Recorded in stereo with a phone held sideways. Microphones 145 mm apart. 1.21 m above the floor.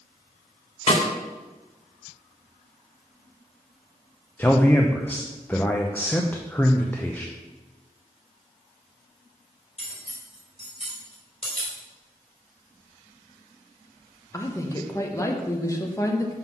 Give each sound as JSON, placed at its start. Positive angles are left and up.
{"t": 0.9, "sound": "a snare drum", "side_deg": 45, "distance_m": 1.9}
{"t": 4.4, "sound": "a man speaking", "side_deg": 15, "distance_m": 0.6}
{"t": 9.8, "sound": "cutlery clinking", "side_deg": 45, "distance_m": 3.0}
{"t": 14.3, "sound": "a woman speaking", "side_deg": 20, "distance_m": 1.0}